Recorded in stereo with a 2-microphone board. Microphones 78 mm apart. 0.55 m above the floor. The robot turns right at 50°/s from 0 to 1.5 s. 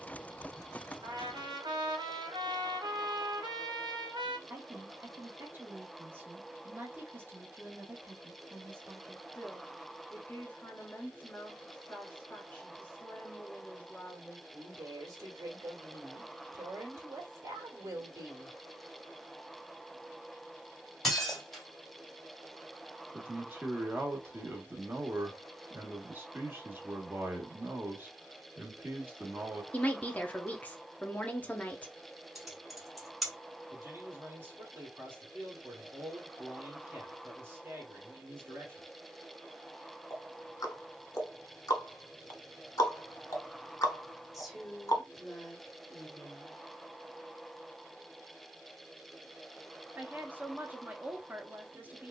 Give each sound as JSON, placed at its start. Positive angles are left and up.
{"t": 1.0, "sound": "a trumpet", "side_deg": -70, "distance_m": 0.8}
{"t": 4.5, "sound": "a woman speaking", "side_deg": -30, "distance_m": 1.1}
{"t": 9.3, "sound": "a woman speaking", "side_deg": 20, "distance_m": 1.6}
{"t": 14.5, "sound": "a woman speaking", "side_deg": -45, "distance_m": 1.4}
{"t": 21.0, "sound": "dishes clattering", "side_deg": 5, "distance_m": 1.8}
{"t": 23.1, "sound": "a man speaking", "side_deg": -30, "distance_m": 1.0}
{"t": 29.7, "sound": "a woman speaking", "side_deg": 20, "distance_m": 0.7}
{"t": 32.4, "sound": "typing on a keyboard", "side_deg": 0, "distance_m": 2.0}
{"t": 33.7, "sound": "a man speaking", "side_deg": -30, "distance_m": 1.6}
{"t": 40.1, "sound": "ticking", "side_deg": 45, "distance_m": 0.8}
{"t": 44.3, "sound": "a woman speaking", "side_deg": 0, "distance_m": 1.4}
{"t": 50.0, "sound": "a woman speaking", "side_deg": -25, "distance_m": 0.6}